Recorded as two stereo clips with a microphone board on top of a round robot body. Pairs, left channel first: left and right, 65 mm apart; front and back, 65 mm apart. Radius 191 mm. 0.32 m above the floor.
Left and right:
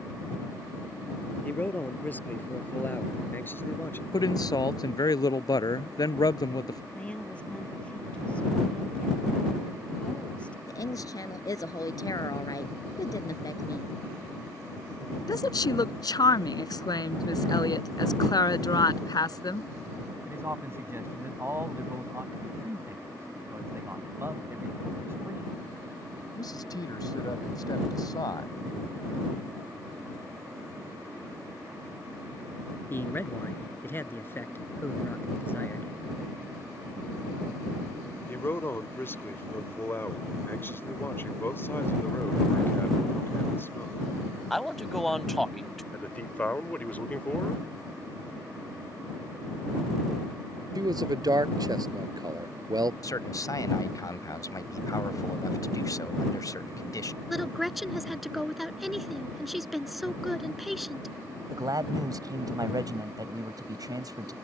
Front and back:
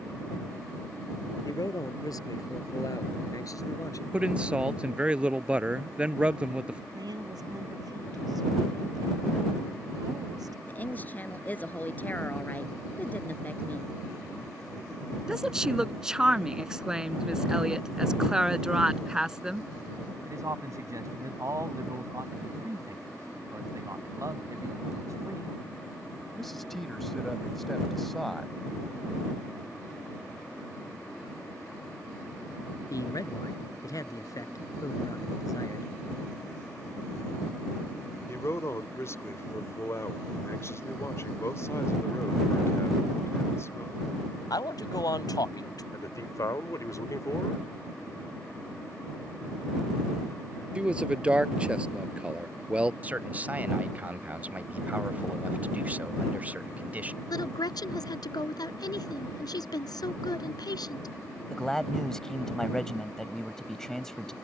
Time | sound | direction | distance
1.4 | a man speaking | 25° left | ?
4.1 | a man speaking | 105° left | ?
6.9 | a woman speaking | 160° left | ?
10.7 | a woman speaking | 65° left | ?
15.3 | a woman speaking | 100° left | ?
20.2 | a man speaking | 145° right | ?
26.4 | a man speaking | 90° left | ?
32.9 | a man speaking | 35° left | ?
38.3 | a man speaking | 40° left | ?
44.5 | a man speaking | straight ahead | ?
45.9 | a man speaking | 25° left | ?
50.8 | a man speaking | 105° right | ?
53.0 | a man speaking | 115° left | ?
57.3 | a woman speaking | 5° right | ?
61.5 | a man speaking | 80° right | ?